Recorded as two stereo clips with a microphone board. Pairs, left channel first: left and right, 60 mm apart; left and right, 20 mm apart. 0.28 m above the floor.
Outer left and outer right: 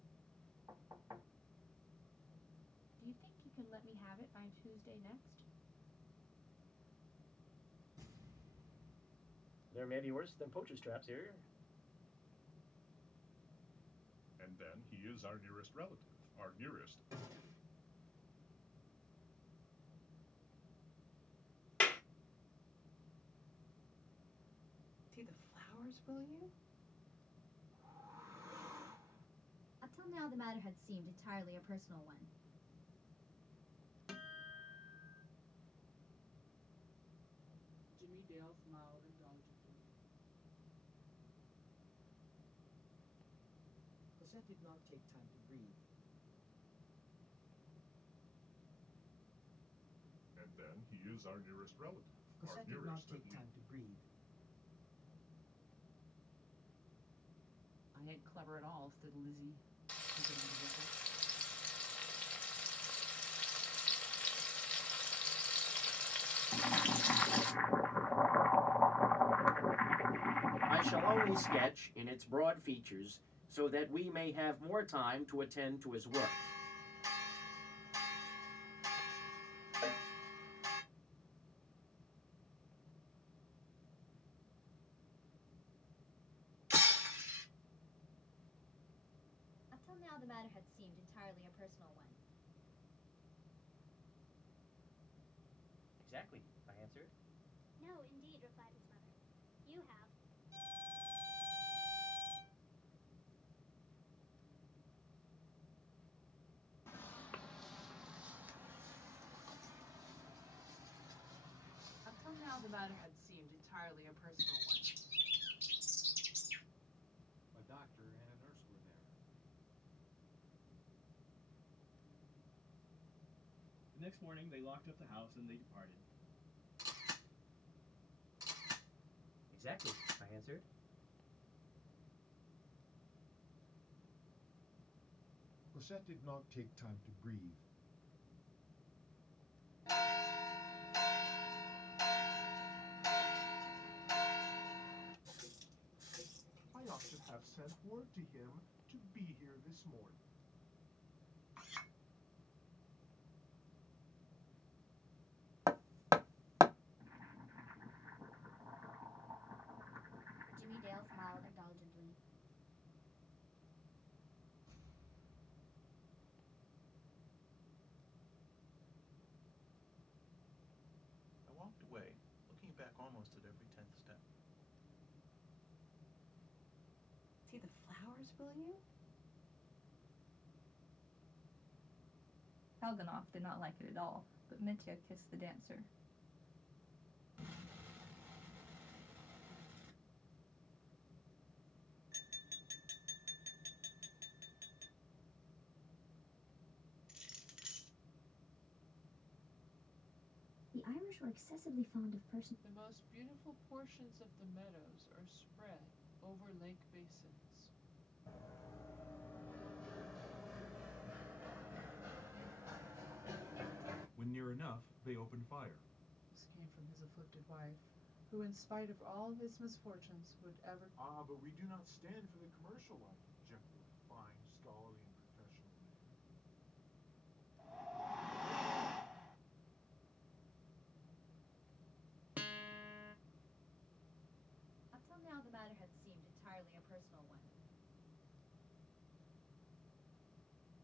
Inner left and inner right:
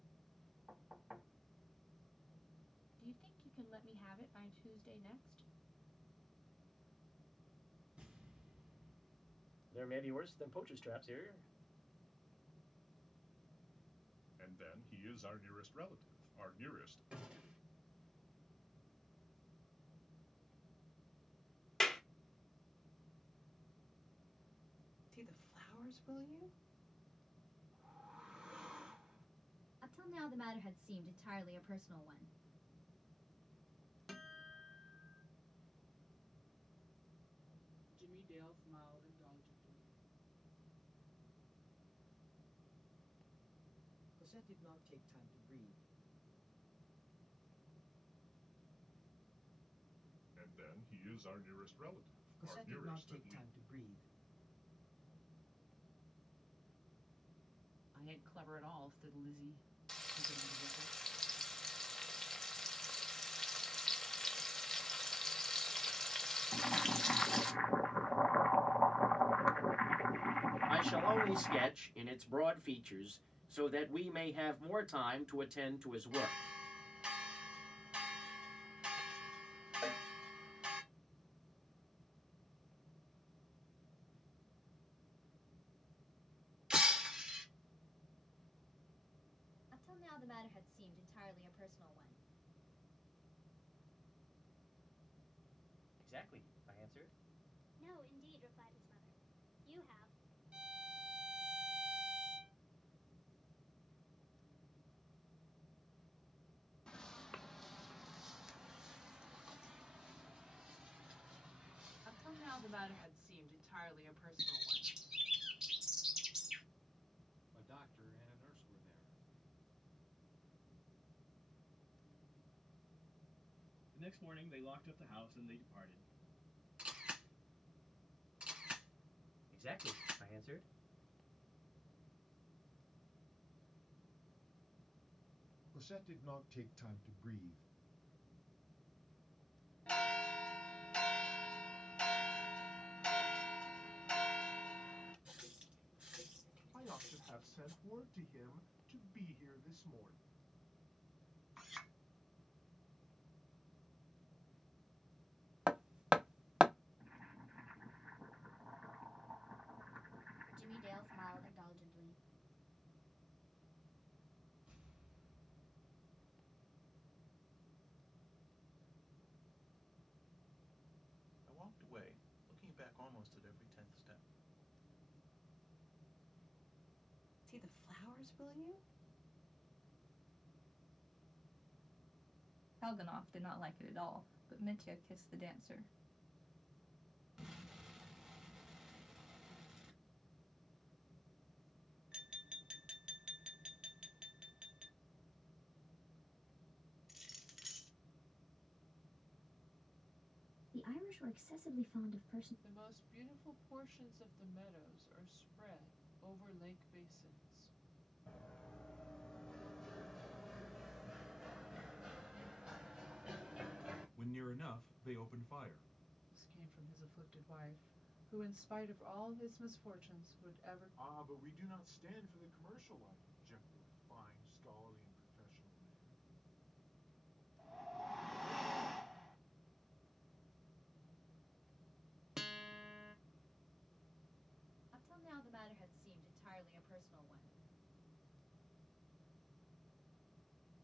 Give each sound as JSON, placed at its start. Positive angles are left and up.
{"t": 0.7, "sound": "knocking", "side_deg": -55, "distance_m": 2.0}
{"t": 3.0, "sound": "a woman speaking", "side_deg": 40, "distance_m": 1.3}
{"t": 8.0, "sound": "an explosion", "side_deg": -70, "distance_m": 2.5}
{"t": 9.7, "sound": "a man speaking", "side_deg": 20, "distance_m": 1.1}
{"t": 14.4, "sound": "a man speaking", "side_deg": 20, "distance_m": 1.0}
{"t": 17.1, "sound": "a gunshot", "side_deg": -60, "distance_m": 2.0}
{"t": 21.8, "sound": "a clap", "side_deg": 20, "distance_m": 1.1}
{"t": 25.1, "sound": "a woman speaking", "side_deg": 25, "distance_m": 1.4}
{"t": 27.7, "sound": "a whoosh", "side_deg": -60, "distance_m": 3.0}
{"t": 29.8, "sound": "a woman speaking", "side_deg": -55, "distance_m": 2.5}
{"t": 34.1, "sound": "a guitar", "side_deg": -5, "distance_m": 1.1}
{"t": 37.9, "sound": "a woman speaking", "side_deg": -65, "distance_m": 3.0}
{"t": 44.2, "sound": "a man speaking", "side_deg": -50, "distance_m": 3.0}
{"t": 50.4, "sound": "a man speaking", "side_deg": -55, "distance_m": 3.0}
{"t": 52.4, "sound": "a man speaking", "side_deg": -40, "distance_m": 2.5}
{"t": 57.9, "sound": "a woman speaking", "side_deg": -50, "distance_m": 3.5}
{"t": 59.9, "sound": "frying", "side_deg": 20, "distance_m": 0.7}
{"t": 66.5, "sound": "boiling", "side_deg": 10, "distance_m": 0.6}
{"t": 70.7, "sound": "a man speaking", "side_deg": -45, "distance_m": 1.8}
{"t": 76.1, "sound": "a bell", "side_deg": -60, "distance_m": 1.4}
{"t": 79.8, "sound": "a cowbell", "side_deg": -30, "distance_m": 0.9}
{"t": 86.7, "sound": "breaking glass", "side_deg": -45, "distance_m": 1.6}
{"t": 89.7, "sound": "a woman speaking", "side_deg": 25, "distance_m": 1.3}
{"t": 96.0, "sound": "a man speaking", "side_deg": 20, "distance_m": 1.1}
{"t": 97.8, "sound": "a woman speaking", "side_deg": -20, "distance_m": 1.2}
{"t": 100.5, "sound": "a violin", "side_deg": -65, "distance_m": 0.7}
{"t": 106.9, "sound": "footsteps", "side_deg": 40, "distance_m": 0.7}
{"t": 112.0, "sound": "a woman speaking", "side_deg": -50, "distance_m": 3.0}
{"t": 114.4, "sound": "a bird", "side_deg": -35, "distance_m": 1.3}
{"t": 117.5, "sound": "a man speaking", "side_deg": -40, "distance_m": 1.9}
{"t": 123.9, "sound": "a man speaking", "side_deg": -55, "distance_m": 2.5}
{"t": 126.8, "sound": "a camera shutter", "side_deg": -75, "distance_m": 2.5}
{"t": 129.5, "sound": "a man speaking", "side_deg": -65, "distance_m": 2.5}
{"t": 135.7, "sound": "a man speaking", "side_deg": 25, "distance_m": 1.3}
{"t": 139.9, "sound": "a bell", "side_deg": 60, "distance_m": 1.0}
{"t": 145.2, "sound": "a running tap", "side_deg": -75, "distance_m": 2.5}
{"t": 146.7, "sound": "a man speaking", "side_deg": -25, "distance_m": 2.0}
{"t": 151.6, "sound": "a clink", "side_deg": -15, "distance_m": 1.6}
{"t": 155.7, "sound": "hammering", "side_deg": -60, "distance_m": 0.6}
{"t": 157.0, "sound": "boiling", "side_deg": -60, "distance_m": 3.5}
{"t": 160.5, "sound": "a woman speaking", "side_deg": -40, "distance_m": 2.5}
{"t": 164.7, "sound": "an explosion", "side_deg": -75, "distance_m": 3.0}
{"t": 171.5, "sound": "a man speaking", "side_deg": -10, "distance_m": 1.4}
{"t": 177.5, "sound": "a woman speaking", "side_deg": 30, "distance_m": 1.1}
{"t": 182.8, "sound": "a woman speaking", "side_deg": -35, "distance_m": 1.5}
{"t": 187.4, "sound": "an explosion", "side_deg": -30, "distance_m": 1.7}
{"t": 192.1, "sound": "tapping", "side_deg": -50, "distance_m": 1.3}
{"t": 197.1, "sound": "keys jangling", "side_deg": -10, "distance_m": 0.7}
{"t": 200.7, "sound": "a woman speaking", "side_deg": -50, "distance_m": 3.0}
{"t": 202.6, "sound": "a woman speaking", "side_deg": 0, "distance_m": 1.3}
{"t": 208.3, "sound": "running footsteps", "side_deg": 55, "distance_m": 1.2}
{"t": 214.2, "sound": "a man speaking", "side_deg": 25, "distance_m": 1.7}
{"t": 216.3, "sound": "a woman speaking", "side_deg": -60, "distance_m": 2.0}
{"t": 221.0, "sound": "a man speaking", "side_deg": -30, "distance_m": 1.9}
{"t": 227.6, "sound": "a whoosh", "side_deg": -10, "distance_m": 0.7}
{"t": 232.4, "sound": "a guitar", "side_deg": -25, "distance_m": 0.5}
{"t": 234.9, "sound": "a woman speaking", "side_deg": -25, "distance_m": 1.5}